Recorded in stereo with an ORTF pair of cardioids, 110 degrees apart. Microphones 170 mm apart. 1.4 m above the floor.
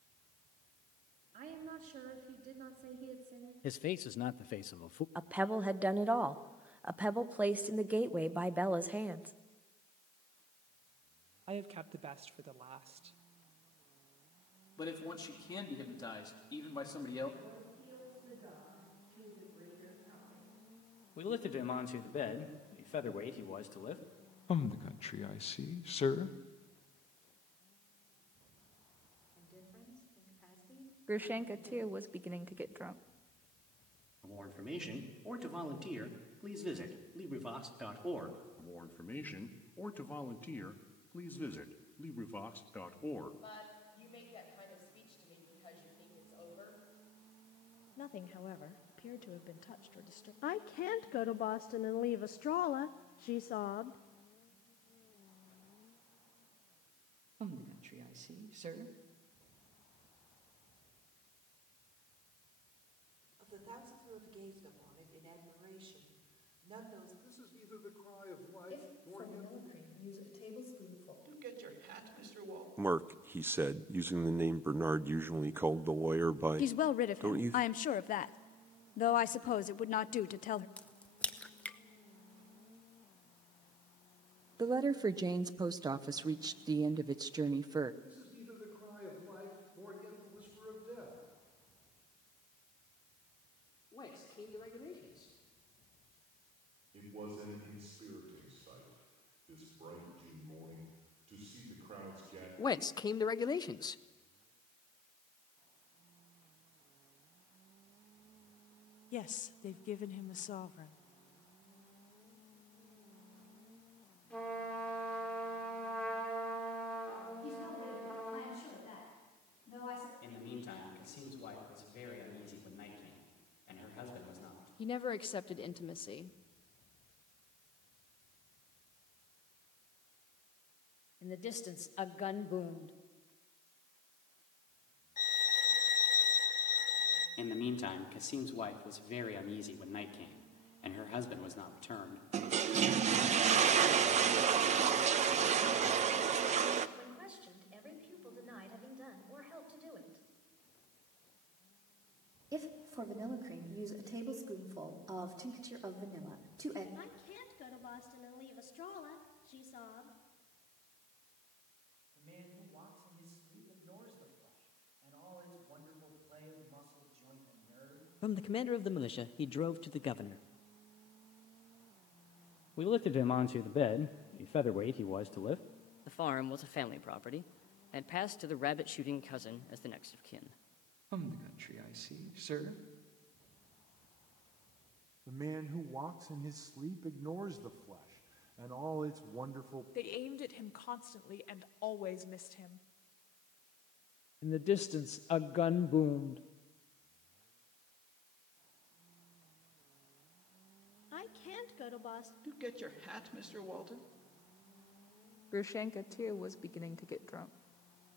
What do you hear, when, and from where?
1.3 s a woman speaking: 50° right, 3 m
3.6 s a man speaking: 60° left, 0.5 m
5.2 s a woman speaking: 10° right, 1.0 m
11.5 s a woman speaking: 40° right, 1.0 m
14.8 s a man speaking: 25° left, 3.5 m
17.4 s a woman speaking: 25° right, 9.5 m
21.2 s a man speaking: 50° left, 2 m
24.5 s a man speaking: 40° left, 1.2 m
29.4 s a woman speaking: 5° left, 5 m
31.1 s a woman speaking: 10° right, 1.0 m
34.2 s a man speaking: 5° right, 4 m
38.6 s a man speaking: 10° left, 1.8 m
43.4 s a woman speaking: 35° left, 9 m
48.0 s a woman speaking: 50° left, 1.1 m
50.4 s a woman speaking: 60° left, 0.6 m
57.4 s a man speaking: 45° right, 2 m
63.4 s a woman speaking: 30° right, 5.5 m
67.2 s a man speaking: 15° left, 4 m
68.7 s a woman speaking: 35° left, 6.5 m
71.2 s a man speaking: 65° right, 4 m
72.8 s a man speaking: 15° right, 0.6 m
76.6 s a woman speaking: 55° left, 0.8 m
80.8 s a crack: 10° left, 0.9 m
84.6 s a woman speaking: 25° right, 1.0 m
88.0 s a man speaking: 10° right, 7 m
93.9 s a man speaking: 25° left, 3.5 m
96.9 s a man speaking: 40° right, 5.5 m
102.6 s a man speaking: 25° left, 0.7 m
109.1 s a woman speaking: 50° left, 0.7 m
114.3 s a trumpet: 5° left, 5.5 m
117.4 s a woman speaking: 40° left, 9.5 m
120.2 s a man speaking: 65° left, 6.5 m
124.8 s a woman speaking: 35° left, 0.9 m
131.2 s a woman speaking: 45° left, 1.7 m
135.2 s a violin: 50° left, 2 m
137.4 s a man speaking: 45° left, 2.5 m
142.3 s a toilet flushing: 45° right, 1.0 m
147.0 s a woman speaking: 5° right, 5.5 m
152.5 s a woman speaking: 20° right, 3.5 m
156.9 s a woman speaking: 60° left, 3 m
162.2 s a man speaking: 40° right, 8 m
168.2 s a man speaking: 35° left, 0.5 m
172.8 s a man speaking: 40° left, 0.5 m
176.1 s a man speaking: 55° left, 0.5 m
181.1 s a man speaking: 70° right, 1.8 m
185.3 s a man speaking: 20° right, 1.2 m
189.9 s a woman speaking: 60° left, 1.1 m
194.4 s a woman speaking: 45° left, 0.6 m
201.1 s a woman speaking: 45° left, 1.1 m
202.4 s a man speaking: 5° right, 2.5 m
205.5 s a woman speaking: 20° left, 0.7 m